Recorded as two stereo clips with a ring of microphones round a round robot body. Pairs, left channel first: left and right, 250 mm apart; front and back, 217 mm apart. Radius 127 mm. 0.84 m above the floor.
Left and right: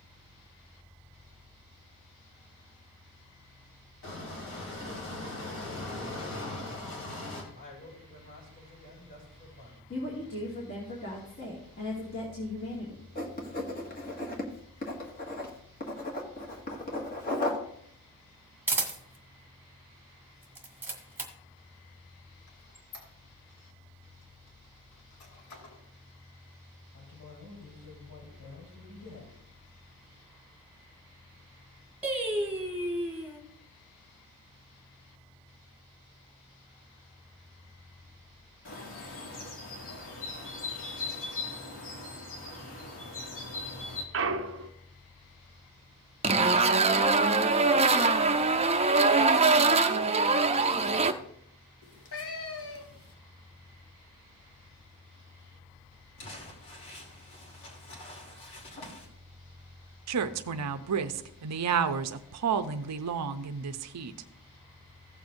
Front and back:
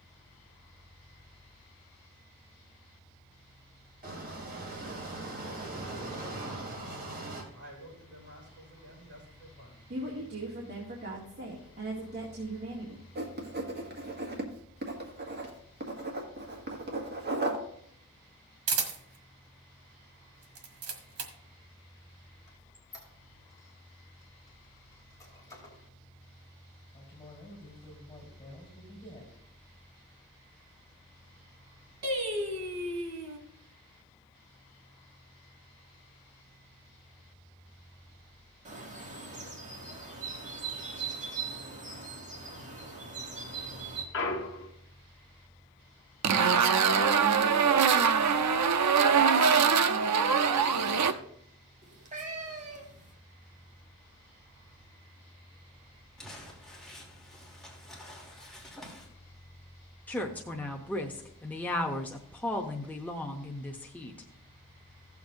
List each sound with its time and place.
4.0 s a squeak: 130° left, 2.5 m
7.5 s a man speaking: 150° left, 5.5 m
9.9 s a woman speaking: 140° left, 2 m
13.2 s writing: 145° left, 1.7 m
18.7 s a camera shutter: 170° right, 1.7 m
22.5 s a squeak: 75° left, 3 m
26.9 s a woman speaking: 65° left, 4 m
32.0 s singing: 175° right, 2 m
38.6 s a bird: 125° left, 2.0 m
44.1 s a clunk: 50° right, 0.7 m
46.2 s a zipper: 155° right, 0.5 m
51.8 s a cat meowing: 125° left, 2.0 m
56.2 s crumpling: 85° left, 3 m
60.1 s a woman speaking: 85° right, 0.6 m